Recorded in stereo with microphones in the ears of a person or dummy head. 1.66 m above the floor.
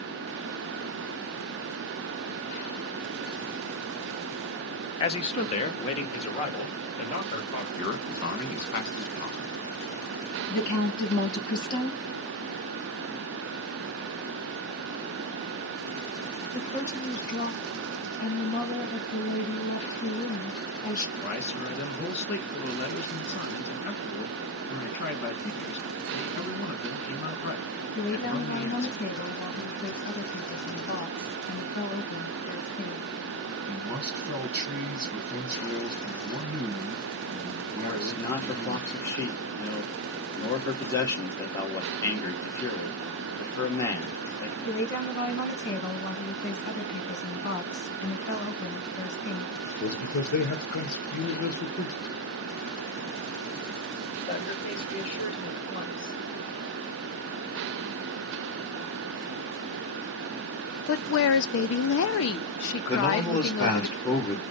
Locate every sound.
5.0 s a man speaking: 25° left (ahead or behind), 0.6 m; by 7.7 s 40° left (ahead or behind), 2.5 m
7.8 s a man speaking: 55° left (ahead or behind), 1.7 m
10.5 s a woman speaking: 50° left (ahead or behind), 2.5 m
16.5 s a woman speaking: 45° left (ahead or behind), 2 m
21.2 s a man speaking: 55° left (ahead or behind), 1.7 m
27.9 s a woman speaking: 50° left (ahead or behind), 1.7 m
33.7 s a man speaking: 10° right (ahead or behind), 1.5 m
37.8 s a man speaking: 15° left (ahead or behind), 1.2 m
44.6 s a woman speaking: 65° left (ahead or behind), 1.4 m
49.6 s a man speaking: 50° left (ahead or behind), 1.3 m
54.3 s a woman speaking: 30° left (ahead or behind), 2 m
60.9 s a woman speaking: 65° left (ahead or behind), 0.6 m
62.9 s a man speaking: 20° left (ahead or behind), 2.5 m